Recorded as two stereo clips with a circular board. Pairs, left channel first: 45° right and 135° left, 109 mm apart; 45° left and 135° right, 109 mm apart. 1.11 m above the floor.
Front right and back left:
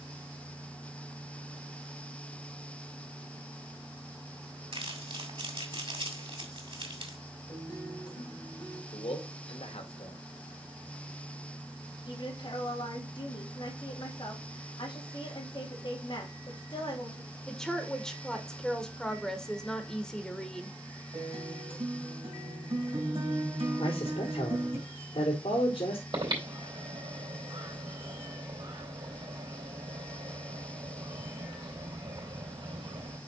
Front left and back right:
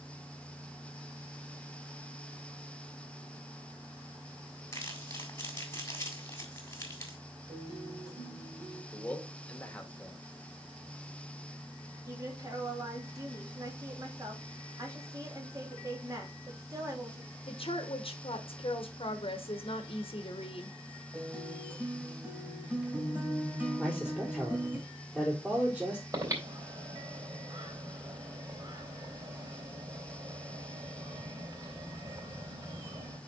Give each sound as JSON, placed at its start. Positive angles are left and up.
{"t": 4.7, "sound": "crumpling", "azimuth_deg": 110, "distance_m": 2.5}
{"t": 7.5, "sound": "a guitar", "azimuth_deg": -90, "distance_m": 3.0}
{"t": 8.9, "sound": "a man speaking", "azimuth_deg": -30, "distance_m": 1.5}
{"t": 12.1, "sound": "a woman speaking", "azimuth_deg": -80, "distance_m": 2.0}
{"t": 17.5, "sound": "a woman speaking", "azimuth_deg": 40, "distance_m": 0.9}
{"t": 21.1, "sound": "a guitar", "azimuth_deg": 150, "distance_m": 2.5}
{"t": 23.8, "sound": "a man speaking", "azimuth_deg": -60, "distance_m": 3.0}
{"t": 26.1, "sound": "breathing", "azimuth_deg": 175, "distance_m": 3.0}